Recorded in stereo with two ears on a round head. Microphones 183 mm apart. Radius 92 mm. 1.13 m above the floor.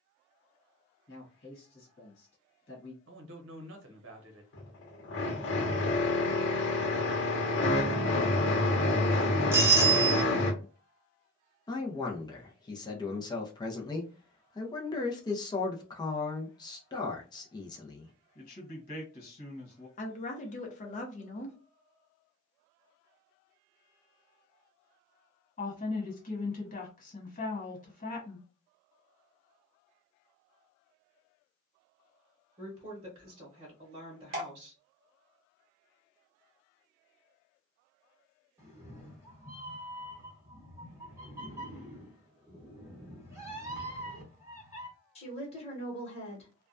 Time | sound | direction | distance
1.1 | a man speaking | 55° left (ahead or behind) | 1.3 m
3.1 | a man speaking | 65° right (ahead or behind) | 0.8 m
4.5 | a drill | 60° left (ahead or behind) | 0.8 m
9.5 | a doorbell | 10° right (ahead or behind) | 0.6 m
11.7 | a man speaking | 20° left (ahead or behind) | 0.5 m
18.4 | a man speaking | 40° left (ahead or behind) | 1.2 m
20.0 | a woman speaking | 35° left (ahead or behind) | 0.7 m
25.6 | a woman speaking | 40° left (ahead or behind) | 1.3 m
32.6 | a woman speaking | 30° right (ahead or behind) | 0.8 m
34.3 | dripping | 50° right (ahead or behind) | 0.8 m
38.6 | a cat meowing | 15° right (ahead or behind) | 0.8 m
45.1 | a woman speaking | 30° left (ahead or behind) | 1.0 m